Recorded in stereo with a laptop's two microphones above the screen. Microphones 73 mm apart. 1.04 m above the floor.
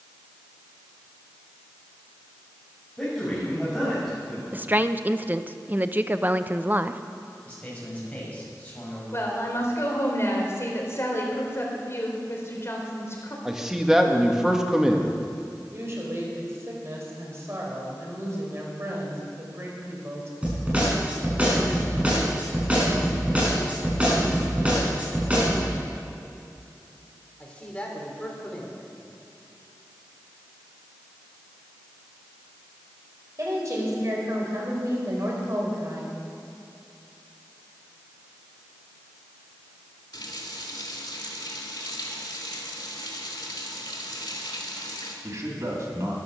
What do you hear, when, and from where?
3.0 s a man speaking: 5° left (ahead or behind), 6 m
4.5 s a woman speaking: 25° right (ahead or behind), 0.6 m
7.5 s a man speaking: 15° left (ahead or behind), 6 m
9.1 s a woman speaking: 40° left (ahead or behind), 3.5 m
13.4 s a man speaking: 10° right (ahead or behind), 1.6 m
15.7 s a woman speaking: 40° right (ahead or behind), 4 m
20.4 s a snare drum: 20° right (ahead or behind), 6 m
27.4 s a man speaking: 15° left (ahead or behind), 3.5 m
33.4 s a woman speaking: 50° right (ahead or behind), 4.5 m
40.1 s a running tap: 85° left, 2 m
45.2 s a man speaking: 55° right (ahead or behind), 2.5 m